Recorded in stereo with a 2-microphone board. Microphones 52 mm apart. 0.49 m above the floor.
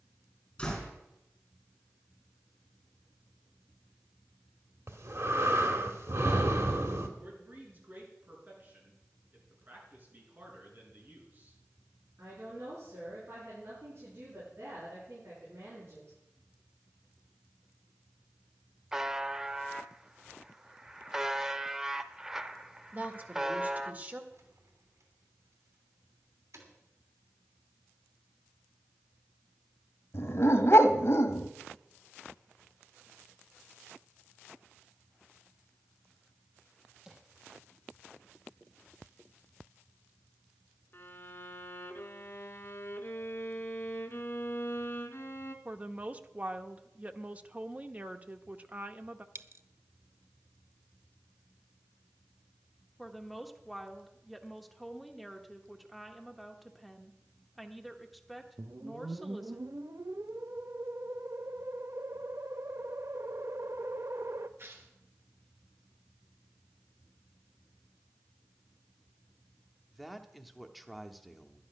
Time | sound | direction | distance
0.6 | a door slam | 20° left (ahead or behind) | 4.5 m
4.9 | breathing | 65° right (ahead or behind) | 1.6 m
7.2 | a man speaking | 35° right (ahead or behind) | 5.5 m
12.2 | a woman speaking | 55° right (ahead or behind) | 7.5 m
18.9 | a buzzer | 10° right (ahead or behind) | 0.6 m
22.9 | a woman speaking | 30° right (ahead or behind) | 1.7 m
24.3 | keys jangling | 75° right (ahead or behind) | 2.5 m
30.1 | a dog barking | 65° left (ahead or behind) | 1.3 m
37.1 | tapping | 5° right (ahead or behind) | 3.5 m
40.9 | a violin | 50° left (ahead or behind) | 1.1 m
45.6 | a woman speaking | 30° right (ahead or behind) | 0.8 m
49.4 | a dropped coin | 55° right (ahead or behind) | 0.6 m
53.0 | a woman speaking | centre (ahead or behind) | 1.1 m
58.6 | a whoosh | 70° right (ahead or behind) | 0.6 m
64.6 | tearing paper | 50° right (ahead or behind) | 2 m
69.9 | a man speaking | centre (ahead or behind) | 0.8 m